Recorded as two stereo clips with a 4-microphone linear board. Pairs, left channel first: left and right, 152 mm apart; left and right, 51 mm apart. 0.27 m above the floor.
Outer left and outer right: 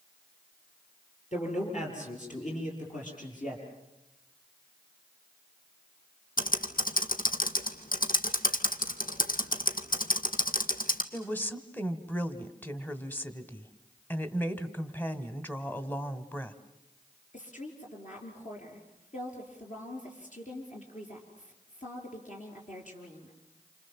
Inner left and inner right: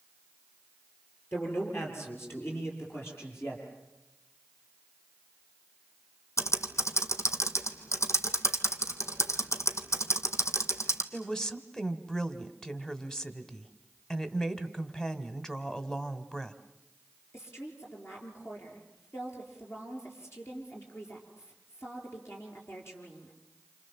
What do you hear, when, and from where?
1.3 s a man speaking: 50° left (ahead or behind), 6 m; by 3.6 s 60° left (ahead or behind), 8 m
6.4 s typing on a keyboard: 70° left (ahead or behind), 1.6 m
11.1 s a woman speaking: 10° left (ahead or behind), 1.5 m
17.3 s a woman speaking: 55° left (ahead or behind), 5.5 m